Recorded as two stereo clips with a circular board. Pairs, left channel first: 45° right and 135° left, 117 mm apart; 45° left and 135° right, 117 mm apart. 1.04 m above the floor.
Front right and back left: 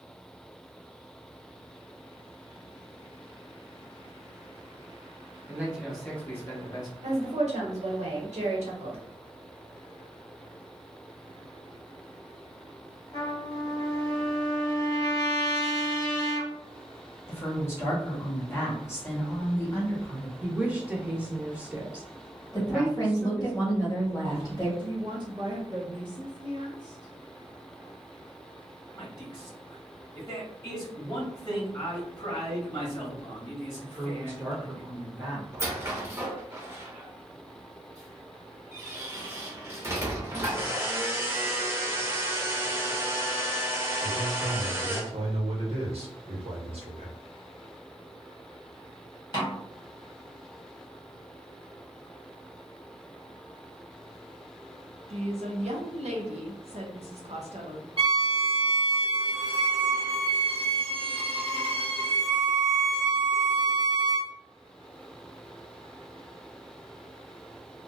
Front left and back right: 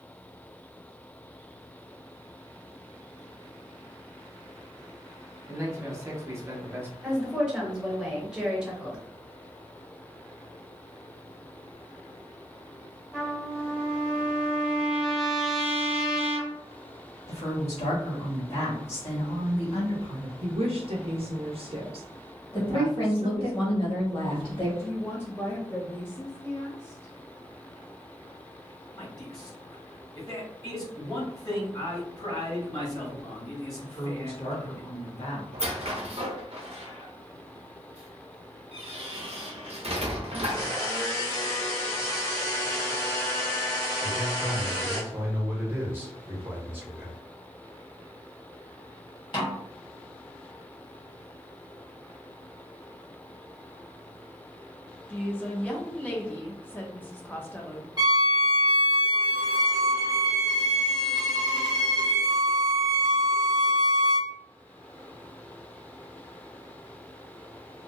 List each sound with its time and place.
5.5 s a man speaking: 170° right, 0.8 m; by 6.9 s 75° right, 1.0 m
7.0 s a woman speaking: 140° left, 1.0 m
13.1 s a trumpet: 50° right, 0.8 m
17.3 s a woman speaking: 20° left, 1.4 m
20.4 s a woman speaking: 150° right, 0.6 m
22.5 s a woman speaking: 10° left, 1.3 m
24.8 s a woman speaking: 105° left, 0.6 m
28.9 s a man speaking: 10° left, 1.7 m
33.8 s a woman speaking: 65° left, 1.2 m
35.5 s a squeak: 160° right, 0.6 m
40.3 s a blender: 85° left, 0.9 m
44.0 s a man speaking: 155° left, 0.9 m
49.3 s a snare drum: straight ahead, 1.1 m
55.1 s a woman speaking: 120° left, 0.7 m
58.0 s a violin: 175° left, 0.6 m